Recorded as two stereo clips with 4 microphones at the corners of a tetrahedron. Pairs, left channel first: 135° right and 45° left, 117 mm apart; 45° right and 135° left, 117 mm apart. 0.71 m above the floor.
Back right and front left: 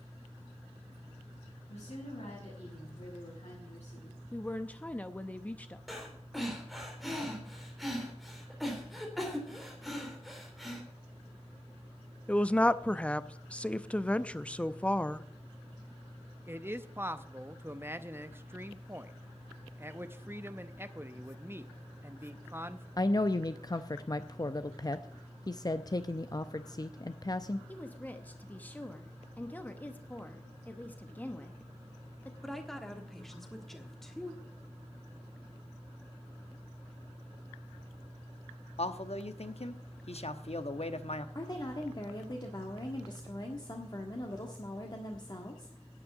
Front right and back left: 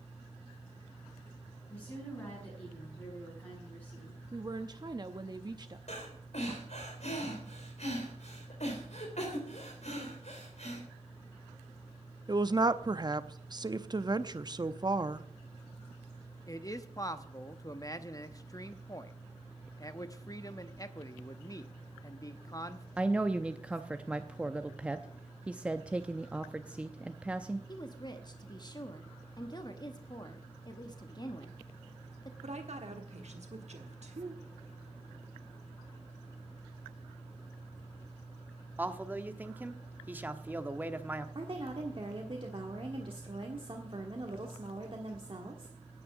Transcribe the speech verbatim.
We soon arrived at Eden, where we were finding Lucy. We were in China when they reached us. It was not, perhaps, safe to venture so far. It is possible to imagine an extreme point at which freedom and equity would meet and be con- I know you need comfort, my poor little pet, he said, taking the offered seat and passing. He was rich, to be sure, and Gilbert is poor, at least to begin with. But, but I got out of patience with Jeff, too. Awful though you think him, he shall feel the weight of my... Are they not invariably devouring and destroying some vermin a little smaller than themselves?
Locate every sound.
1.7 s a woman speaking: 110° right, 5.5 m
4.3 s a woman speaking: 155° left, 0.6 m
5.9 s breathing: 45° right, 3 m
12.3 s a woman speaking: 150° left, 0.6 m
16.5 s a man speaking: 15° right, 0.8 m
23.0 s a woman speaking: 155° right, 0.5 m
27.7 s a woman speaking: 65° right, 1.0 m
32.4 s a woman speaking: 140° left, 1.3 m
38.8 s a man speaking: 150° right, 1.0 m
41.4 s a woman speaking: 175° left, 1.5 m